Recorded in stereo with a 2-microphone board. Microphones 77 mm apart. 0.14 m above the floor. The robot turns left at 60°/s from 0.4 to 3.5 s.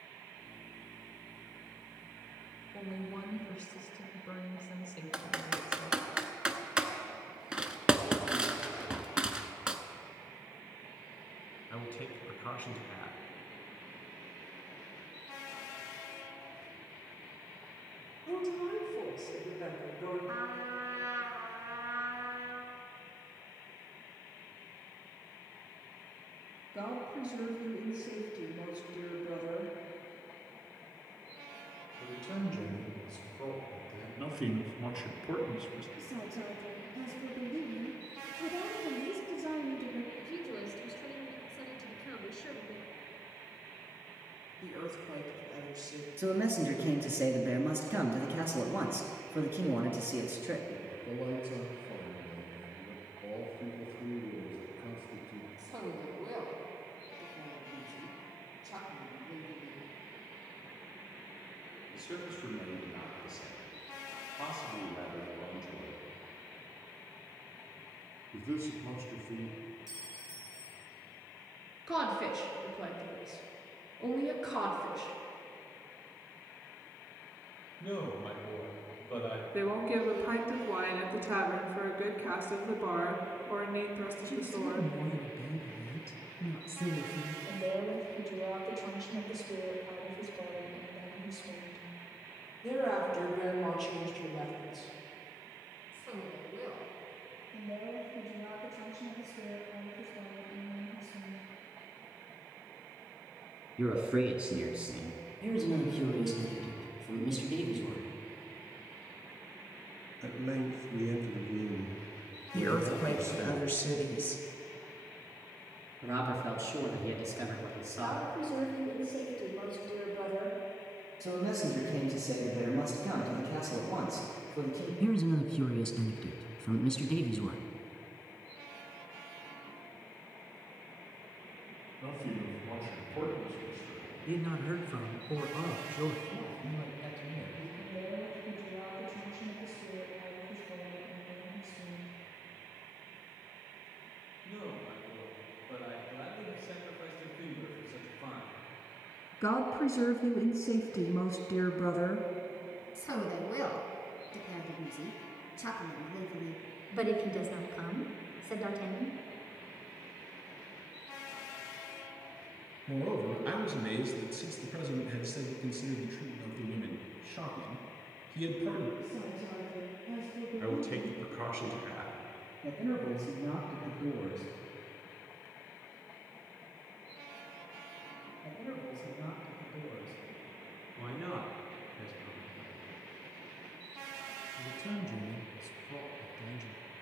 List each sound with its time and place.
2.7 s a woman speaking: centre (ahead or behind), 1.1 m; by 6.1 s 20° left (ahead or behind), 1.1 m
5.1 s typing on a keyboard: 10° right (ahead or behind), 0.7 m
11.7 s a man speaking: 20° left (ahead or behind), 1.1 m
18.3 s a woman speaking: 5° left (ahead or behind), 3.5 m
20.3 s a trumpet: 45° right (ahead or behind), 1.0 m
26.7 s a woman speaking: 20° right (ahead or behind), 2.5 m
32.0 s a man speaking: 15° left (ahead or behind), 3.5 m
34.2 s a man speaking: 10° right (ahead or behind), 1.6 m
36.0 s a woman speaking: 50° right (ahead or behind), 2 m
40.2 s a woman speaking: 10° left (ahead or behind), 1.6 m
44.6 s a woman speaking: 65° right (ahead or behind), 2.5 m
46.2 s a man speaking: 30° right (ahead or behind), 1.6 m
50.7 s a man speaking: 30° right (ahead or behind), 2.5 m
55.6 s a woman speaking: 65° right (ahead or behind), 3.5 m
61.9 s a man speaking: 10° right (ahead or behind), 2.5 m
68.3 s a man speaking: 35° right (ahead or behind), 1.9 m
69.9 s a clink: 75° right (ahead or behind), 3 m
71.9 s a woman speaking: 5° right (ahead or behind), 2.5 m
77.8 s a man speaking: 20° left (ahead or behind), 3.5 m
79.5 s a woman speaking: 30° right (ahead or behind), 1.6 m
84.2 s a woman speaking: 35° left (ahead or behind), 1.7 m
87.5 s a woman speaking: 50° right (ahead or behind), 3.5 m
92.6 s a woman speaking: centre (ahead or behind), 4 m
95.9 s a woman speaking: 30° right (ahead or behind), 2 m
97.5 s a woman speaking: 45° right (ahead or behind), 2.5 m
103.8 s a man speaking: 15° right (ahead or behind), 1.1 m
105.4 s a man speaking: centre (ahead or behind), 3 m
110.2 s a man speaking: 40° right (ahead or behind), 1.8 m
112.5 s a woman speaking: 30° left (ahead or behind), 1.4 m
116.0 s a man speaking: 45° right (ahead or behind), 2 m
118.0 s a woman speaking: 75° right (ahead or behind), 4.5 m
121.2 s a man speaking: 50° right (ahead or behind), 4 m
125.0 s a man speaking: 10° left (ahead or behind), 1.1 m
132.0 s a man speaking: 35° right (ahead or behind), 5 m
134.3 s a man speaking: 25° right (ahead or behind), 1.1 m
136.3 s a man speaking: 25° left (ahead or behind), 4 m
137.8 s a woman speaking: 45° right (ahead or behind), 2.5 m
144.4 s a man speaking: 30° right (ahead or behind), 5 m
149.4 s a woman speaking: 35° left (ahead or behind), 1.2 m
152.9 s a woman speaking: 35° left (ahead or behind), 1.8 m
156.9 s a woman speaking: 15° right (ahead or behind), 1.2 m
162.9 s a man speaking: 25° right (ahead or behind), 2.5 m
169.0 s a woman speaking: 60° right (ahead or behind), 4.5 m
170.6 s a man speaking: 40° right (ahead or behind), 2.5 m
172.6 s a man speaking: 55° right (ahead or behind), 2.5 m
178.4 s a man speaking: 20° left (ahead or behind), 4.5 m
181.0 s a man speaking: 10° right (ahead or behind), 1.6 m
184.6 s a man speaking: 35° left (ahead or behind), 2.0 m